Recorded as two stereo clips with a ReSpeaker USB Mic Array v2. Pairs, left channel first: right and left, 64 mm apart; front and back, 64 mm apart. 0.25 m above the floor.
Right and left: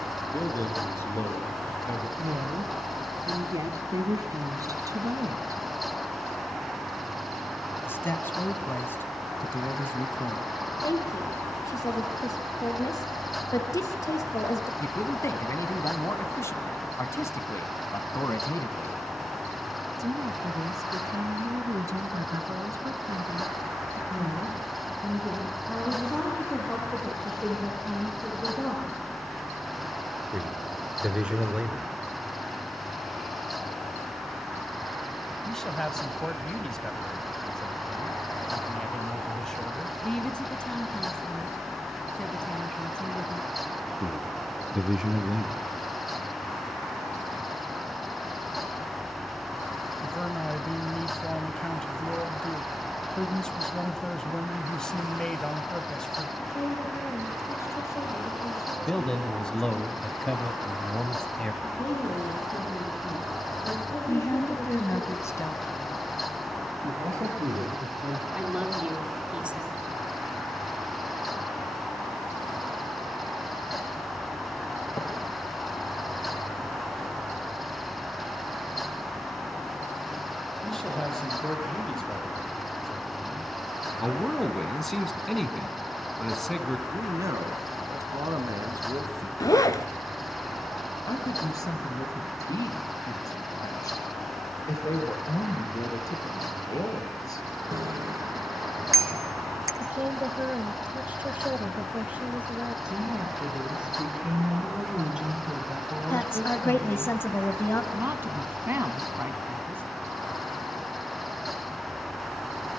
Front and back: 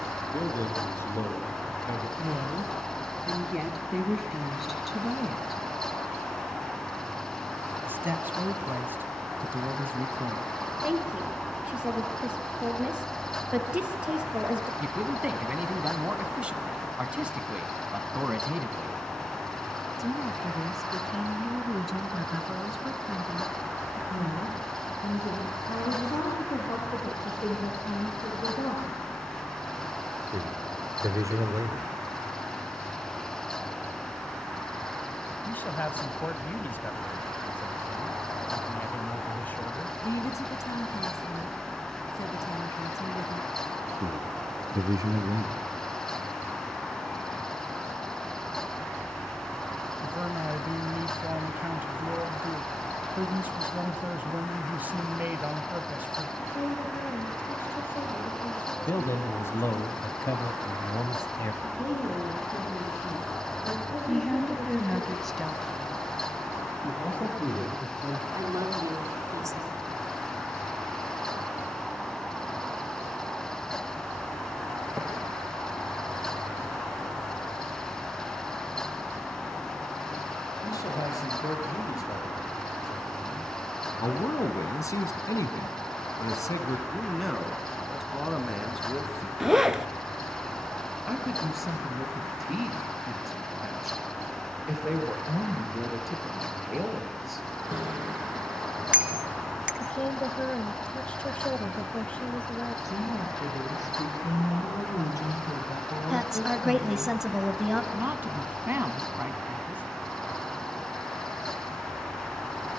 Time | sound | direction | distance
0.3 | a man speaking | 45° right | 4.5 m
2.2 | a woman speaking | 90° left | 3.5 m
7.8 | a man speaking | 135° right | 1.8 m
10.8 | a woman speaking | 110° right | 5 m
14.8 | a man speaking | 115° right | 1.8 m
20.0 | a woman speaking | 90° left | 2 m
24.1 | a woman speaking | 10° right | 4.5 m
25.7 | a woman speaking | 15° right | 8 m
30.3 | a man speaking | 165° left | 3 m
35.5 | a man speaking | 15° right | 1.1 m
40.0 | a woman speaking | 15° right | 2.5 m
44.0 | a man speaking | 170° left | 1.7 m
50.0 | a man speaking | 160° right | 1.0 m
56.4 | a woman speaking | 55° right | 5 m
58.9 | a man speaking | 15° right | 1.3 m
61.6 | a woman speaking | 55° right | 10 m
64.1 | a woman speaking | 85° right | 1.4 m
66.8 | a man speaking | 70° left | 6 m
68.3 | a woman speaking | 160° left | 3 m
75.0 | tapping | 100° right | 7 m
80.6 | a man speaking | 5° right | 9 m
84.0 | a man speaking | 5° right | 2.0 m
86.9 | a man speaking | 90° left | 2.5 m
89.4 | a zipper | 100° right | 1.2 m
91.1 | a woman speaking | 95° right | 5 m
97.7 | a bicycle bell | 110° left | 2.5 m
99.8 | a woman speaking | 50° left | 1.1 m
102.8 | a woman speaking | 15° left | 5.5 m
106.1 | a woman speaking | 105° right | 1.6 m
107.9 | a woman speaking | 130° left | 2.5 m